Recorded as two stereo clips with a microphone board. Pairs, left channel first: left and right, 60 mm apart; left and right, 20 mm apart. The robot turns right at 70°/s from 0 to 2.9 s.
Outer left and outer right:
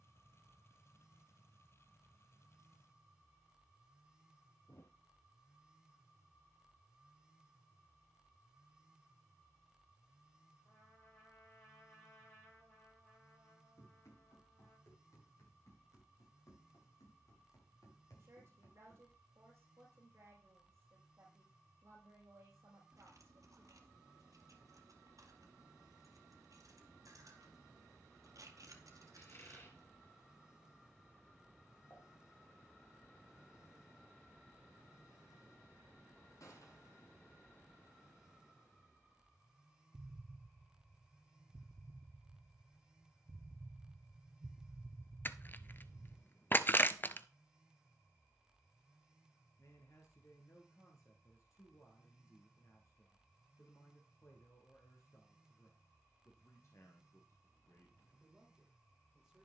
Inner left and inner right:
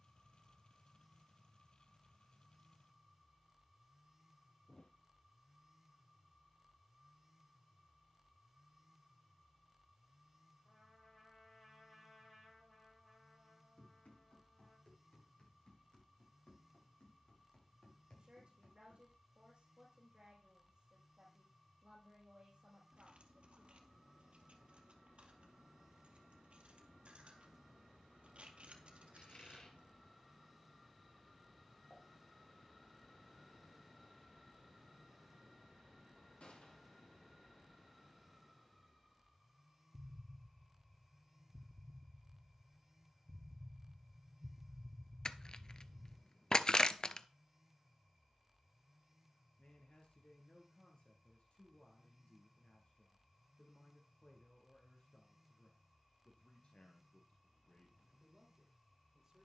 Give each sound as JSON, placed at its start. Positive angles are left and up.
{"t": 4.7, "sound": "a thud", "side_deg": 50, "distance_m": 0.9}
{"t": 10.7, "sound": "a trumpet", "side_deg": 15, "distance_m": 6.0}
{"t": 13.8, "sound": "running footsteps", "side_deg": 60, "distance_m": 7.5}
{"t": 18.2, "sound": "a woman speaking", "side_deg": -50, "distance_m": 6.5}
{"t": 22.9, "sound": "cutlery clinking", "side_deg": -70, "distance_m": 2.0}
{"t": 29.1, "sound": "a squeak", "side_deg": 40, "distance_m": 1.8}
{"t": 31.9, "sound": "dishes clattering", "side_deg": 45, "distance_m": 5.5}
{"t": 36.4, "sound": "a gunshot", "side_deg": 60, "distance_m": 2.0}
{"t": 39.9, "sound": "an explosion", "side_deg": -55, "distance_m": 0.6}
{"t": 45.2, "sound": "crushing", "side_deg": 35, "distance_m": 0.6}
{"t": 49.6, "sound": "a man speaking", "side_deg": 60, "distance_m": 2.0}
{"t": 56.2, "sound": "a man speaking", "side_deg": 55, "distance_m": 1.9}
{"t": 58.2, "sound": "a man speaking", "side_deg": -15, "distance_m": 4.5}